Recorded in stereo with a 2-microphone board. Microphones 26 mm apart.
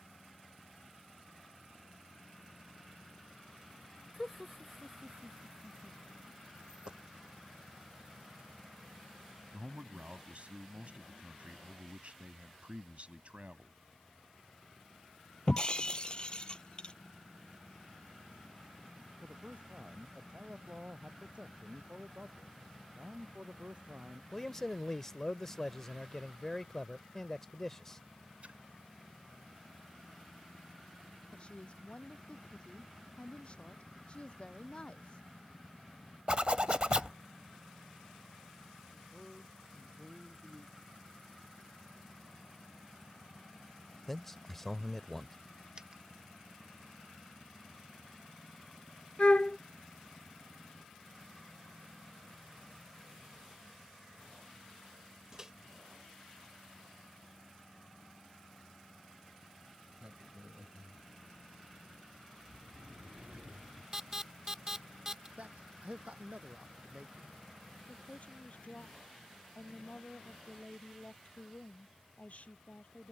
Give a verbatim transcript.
The homeward route was through most of the country over which they had previously traveled. For the first time, a Paraklaw had protection for its object. And for the first time, Williamson and Lease load the sledges and are getting very clever and expeditious. She is wonderfully pretty, and in short, she is very nice. Hence, I saw him at once. Who's that mother of the lady? The curtain was dropped, and the mother of the lady left the room as she thought her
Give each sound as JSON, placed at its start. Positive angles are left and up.
{"t": 4.1, "sound": "laughter", "side_deg": 15}
{"t": 6.6, "sound": "a dropped coin", "side_deg": -45}
{"t": 9.5, "sound": "a man speaking", "side_deg": -60}
{"t": 15.5, "sound": "breaking glass", "side_deg": 40}
{"t": 19.2, "sound": "a man speaking", "side_deg": -60}
{"t": 24.3, "sound": "a man speaking", "side_deg": 20}
{"t": 28.4, "sound": "a splash", "side_deg": -60}
{"t": 31.3, "sound": "a woman speaking", "side_deg": 45}
{"t": 36.3, "sound": "a zipper", "side_deg": -45}
{"t": 38.9, "sound": "a man speaking", "side_deg": 5}
{"t": 44.1, "sound": "a man speaking", "side_deg": 10}
{"t": 45.8, "sound": "a dropped coin", "side_deg": -35}
{"t": 49.2, "sound": "a flute", "side_deg": 50}
{"t": 55.3, "sound": "a microwave", "side_deg": -25}
{"t": 59.8, "sound": "a sliding door", "side_deg": -55}
{"t": 63.9, "sound": "an alarm", "side_deg": -25}
{"t": 65.4, "sound": "a man speaking", "side_deg": -80}
{"t": 67.9, "sound": "a woman speaking", "side_deg": 65}